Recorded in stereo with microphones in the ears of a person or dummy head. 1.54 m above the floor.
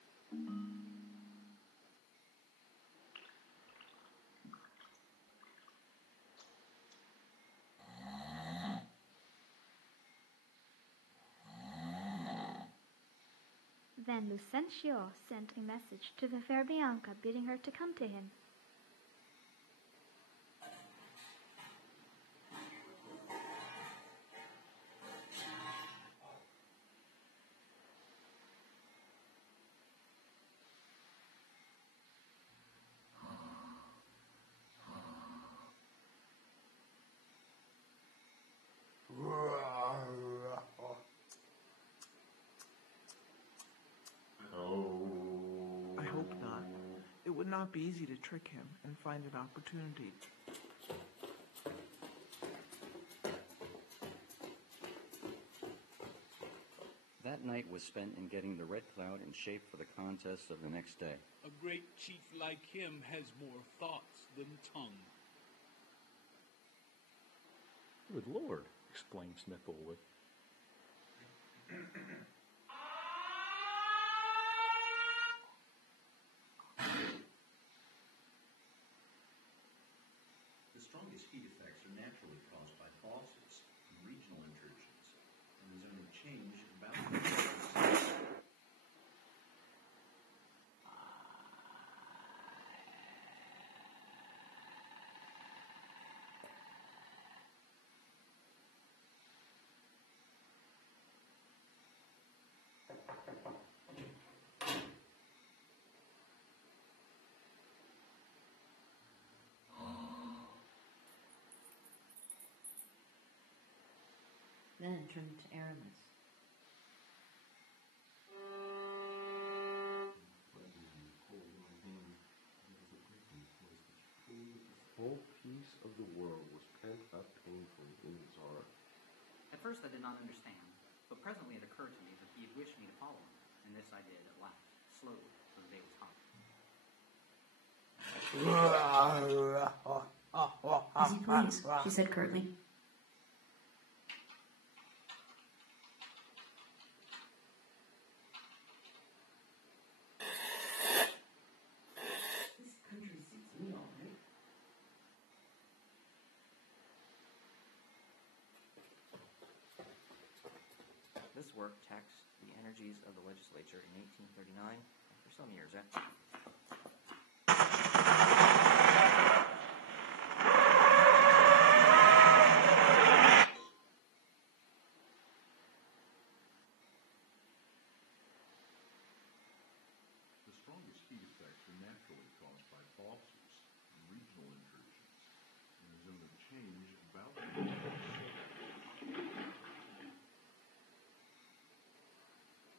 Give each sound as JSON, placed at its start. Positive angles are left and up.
{"t": 0.3, "sound": "a ringtone", "side_deg": 5, "distance_m": 0.7}
{"t": 3.1, "sound": "a gasp", "side_deg": 30, "distance_m": 4.0}
{"t": 7.8, "sound": "snoring", "side_deg": -5, "distance_m": 0.6}
{"t": 14.0, "sound": "a woman speaking", "side_deg": -70, "distance_m": 0.6}
{"t": 20.6, "sound": "dishes clattering", "side_deg": -10, "distance_m": 9.5}
{"t": 26.2, "sound": "breathing", "side_deg": 10, "distance_m": 7.5}
{"t": 32.5, "sound": "breathing", "side_deg": -80, "distance_m": 1.5}
{"t": 39.1, "sound": "laughter", "side_deg": -15, "distance_m": 1.0}
{"t": 41.3, "sound": "ticking", "side_deg": 15, "distance_m": 1.2}
{"t": 44.4, "sound": "singing", "side_deg": -10, "distance_m": 4.0}
{"t": 46.0, "sound": "a woman speaking", "side_deg": 75, "distance_m": 0.7}
{"t": 50.2, "sound": "running footsteps", "side_deg": 0, "distance_m": 3.0}
{"t": 57.2, "sound": "a man speaking", "side_deg": -40, "distance_m": 0.5}
{"t": 61.4, "sound": "a man speaking", "side_deg": 35, "distance_m": 0.6}
{"t": 68.1, "sound": "a man speaking", "side_deg": 5, "distance_m": 0.5}
{"t": 71.2, "sound": "throat clearing", "side_deg": -5, "distance_m": 8.0}
{"t": 72.7, "sound": "an alarm", "side_deg": -10, "distance_m": 2.0}
{"t": 75.4, "sound": "a pop", "side_deg": -50, "distance_m": 6.0}
{"t": 76.8, "sound": "an explosion", "side_deg": -55, "distance_m": 5.0}
{"t": 80.7, "sound": "a man speaking", "side_deg": -45, "distance_m": 3.0}
{"t": 86.9, "sound": "a splash", "side_deg": -50, "distance_m": 0.6}
{"t": 90.8, "sound": "a rattle", "side_deg": -25, "distance_m": 7.5}
{"t": 96.4, "sound": "a clink", "side_deg": -45, "distance_m": 1.8}
{"t": 102.9, "sound": "knocking", "side_deg": -5, "distance_m": 6.5}
{"t": 109.0, "sound": "breathing", "side_deg": -5, "distance_m": 4.0}
{"t": 111.1, "sound": "keys jangling", "side_deg": -50, "distance_m": 1.9}
{"t": 114.8, "sound": "a woman speaking", "side_deg": -45, "distance_m": 1.1}
{"t": 118.3, "sound": "a violin", "side_deg": 15, "distance_m": 7.0}
{"t": 120.2, "sound": "a man speaking", "side_deg": 10, "distance_m": 9.0}
{"t": 125.0, "sound": "a man speaking", "side_deg": 80, "distance_m": 1.3}
{"t": 129.5, "sound": "a man speaking", "side_deg": 70, "distance_m": 2.0}
{"t": 136.3, "sound": "crumpling", "side_deg": -10, "distance_m": 10.0}
{"t": 138.3, "sound": "laughter", "side_deg": -20, "distance_m": 0.6}
{"t": 141.0, "sound": "a woman speaking", "side_deg": -55, "distance_m": 2.0}
{"t": 144.1, "sound": "typing on a keyboard", "side_deg": -25, "distance_m": 8.0}
{"t": 150.2, "sound": "writing", "side_deg": -10, "distance_m": 0.9}
{"t": 152.6, "sound": "a woman speaking", "side_deg": -20, "distance_m": 6.0}
{"t": 158.5, "sound": "running footsteps", "side_deg": -45, "distance_m": 3.5}
{"t": 161.3, "sound": "a man speaking", "side_deg": 45, "distance_m": 1.1}
{"t": 165.9, "sound": "running footsteps", "side_deg": 0, "distance_m": 1.7}
{"t": 167.5, "sound": "sawing", "side_deg": -70, "distance_m": 0.7}
{"t": 173.6, "sound": "a cowbell", "side_deg": 0, "distance_m": 6.0}
{"t": 180.5, "sound": "a man speaking", "side_deg": 60, "distance_m": 1.5}
{"t": 187.4, "sound": "a splash", "side_deg": 5, "distance_m": 5.5}